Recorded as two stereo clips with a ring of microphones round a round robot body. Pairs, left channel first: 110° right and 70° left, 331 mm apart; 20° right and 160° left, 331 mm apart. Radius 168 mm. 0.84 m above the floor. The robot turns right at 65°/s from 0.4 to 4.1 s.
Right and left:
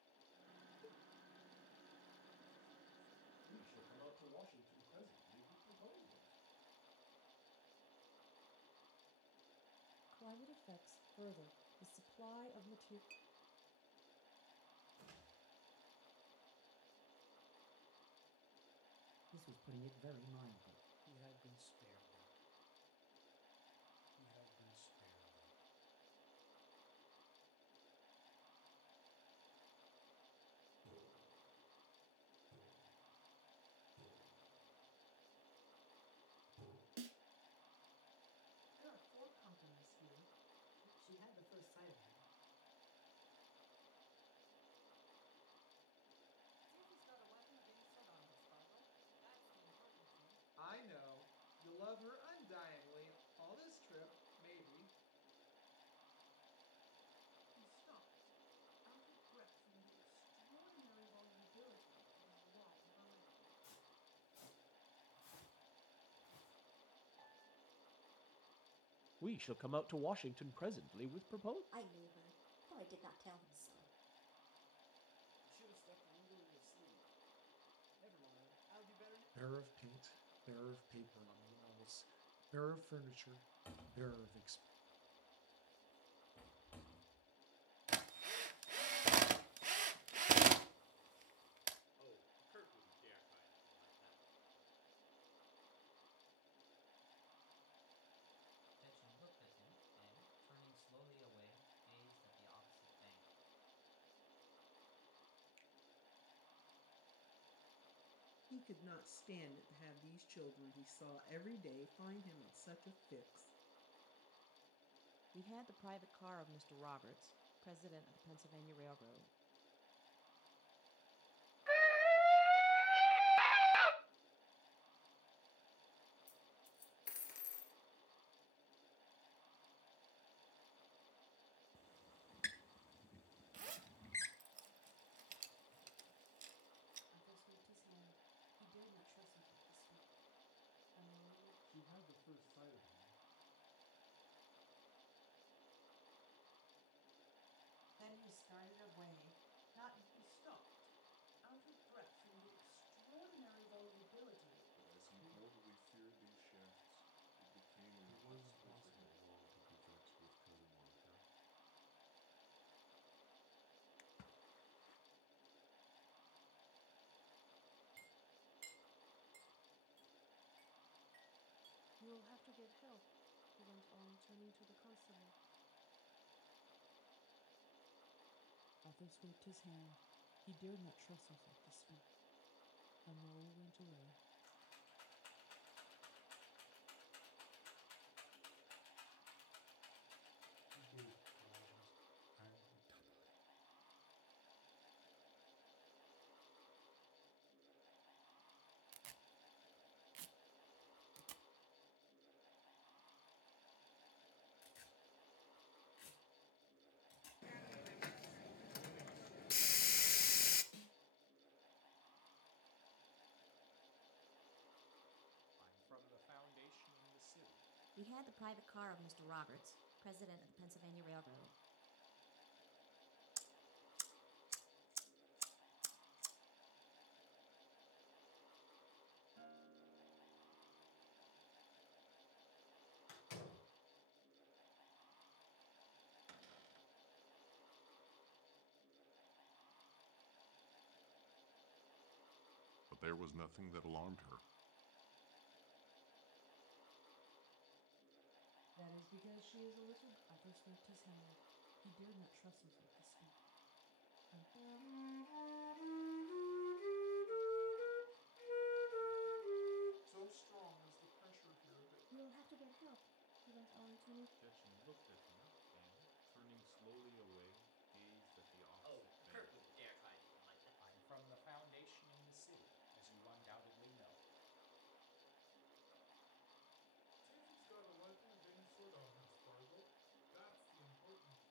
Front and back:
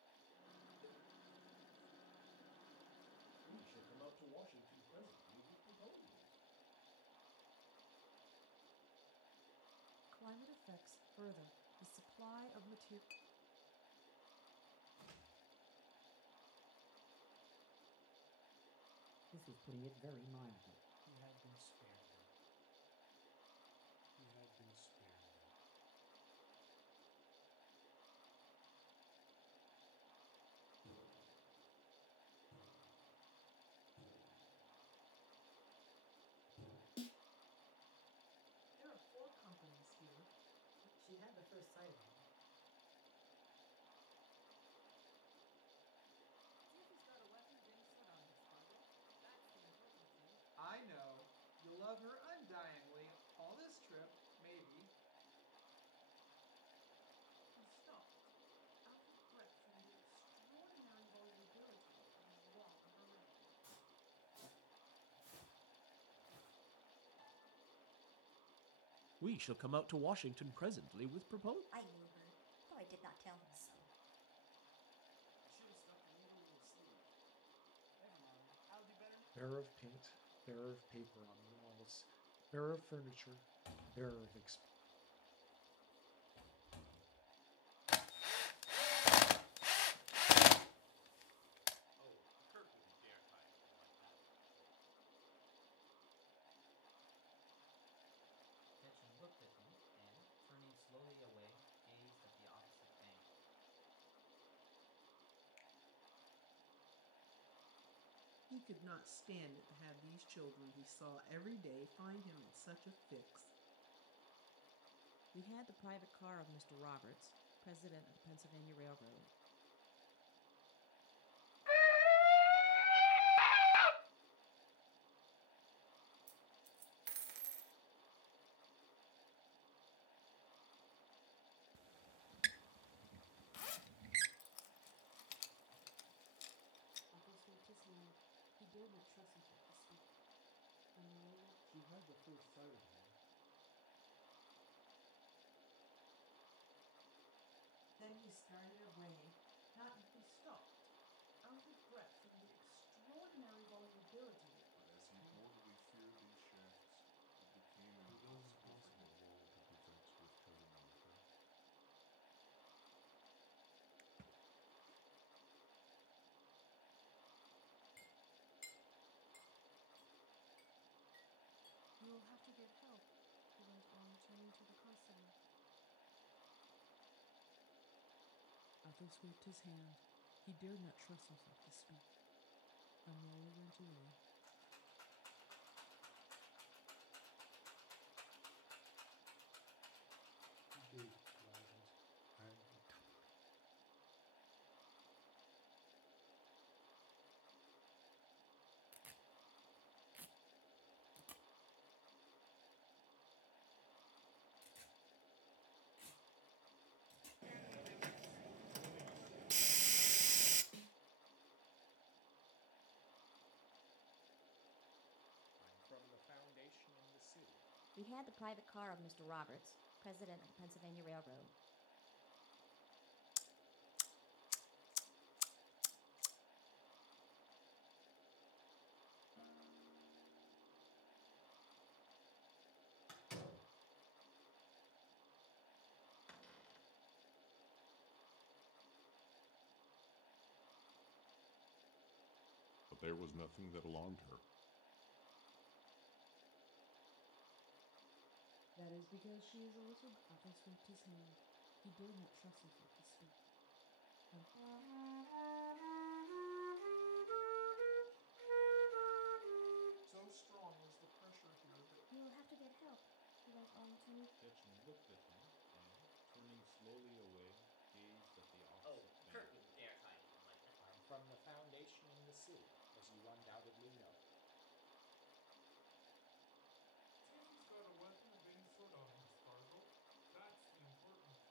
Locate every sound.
0.8 s a cowbell: 35° right, 1.7 m; by 1.0 s 20° right, 1.7 m
3.5 s a man speaking: 135° right, 4 m; by 6.3 s 90° right, 4 m
10.1 s a woman speaking: straight behind, 1.2 m
13.1 s a clink: straight ahead, 1.1 m
15.0 s a whoosh: 115° left, 2.5 m
19.3 s a man speaking: 75° left, 0.9 m
21.1 s a man speaking: 155° left, 1.5 m
24.2 s a man speaking: 85° right, 1.4 m
30.8 s tapping: 50° left, 8 m
37.0 s a snare drum: 50° left, 2.0 m
38.8 s a woman speaking: 65° left, 6 m
41.0 s a man speaking: 145° right, 4.5 m
46.7 s a man speaking: 100° left, 2.5 m
50.6 s a woman speaking: 160° right, 2.5 m
57.6 s a woman speaking: 155° right, 3 m
63.6 s footsteps: 120° right, 5.5 m; by 66.5 s 145° right, 5 m
67.2 s a piano: 95° left, 5 m
69.2 s a man speaking: 160° left, 0.5 m
71.7 s a woman speaking: 145° left, 2 m
75.4 s a man speaking: 130° left, 2 m
79.3 s a man speaking: 65° left, 0.9 m
83.7 s a cupboard door: 30° right, 2 m
87.9 s a drill: straight ahead, 0.9 m
92.0 s a man speaking: 170° right, 3 m
98.8 s a man speaking: 120° right, 5.5 m
105.6 s a finger snap: 5° right, 1.2 m
108.5 s a woman speaking: 170° right, 1.3 m
115.3 s a woman speaking: 20° right, 0.6 m
121.7 s a scream: 25° right, 1.4 m
126.3 s a dropped coin: 175° right, 1.8 m
131.8 s a squeak: 165° left, 0.7 m
133.5 s a zipper: 5° left, 0.9 m
137.1 s a woman speaking: 80° left, 2 m
141.6 s a man speaking: 140° right, 1.7 m
148.0 s a woman speaking: 45° left, 6.5 m
150.1 s a woman speaking: 125° right, 4 m
154.8 s a man speaking: 125° left, 2 m
158.1 s a man speaking: 30° left, 1.9 m
164.0 s a splash: 135° right, 0.6 m
168.0 s a clink: 45° left, 6.5 m
172.0 s a woman speaking: 160° left, 1.4 m
178.8 s a woman speaking: 55° right, 0.7 m
184.4 s a rattle: 105° right, 4 m
190.7 s a man speaking: 115° right, 3 m
192.9 s whispering: 135° left, 1.2 m
198.9 s tearing paper: 75° left, 0.7 m
204.6 s tearing paper: 95° right, 7 m
207.4 s a hiss: 150° right, 0.7 m
210.7 s a snare drum: 120° right, 6 m
215.6 s a man speaking: 35° left, 1.5 m
218.0 s a woman speaking: 60° left, 1.0 m
223.4 s ticking: 15° right, 0.7 m
229.4 s a guitar: 55° left, 6 m
233.1 s a door slam: 110° right, 5 m
236.3 s a cupboard door: 65° left, 1.4 m
242.9 s a man speaking: 45° left, 0.6 m
248.8 s a woman speaking: 55° left, 1.8 m
250.3 s a woman speaking: 50° left, 1.7 m
254.6 s a flute: straight behind, 1.7 m
260.1 s a woman speaking: 125° right, 4.5 m
262.1 s a woman speaking: 5° left, 1.3 m
264.4 s a man speaking: 95° left, 1.4 m
268.8 s a man speaking: 45° left, 4.5 m
270.8 s a man speaking: 95° right, 2.5 m
277.2 s a man speaking: 60° right, 3 m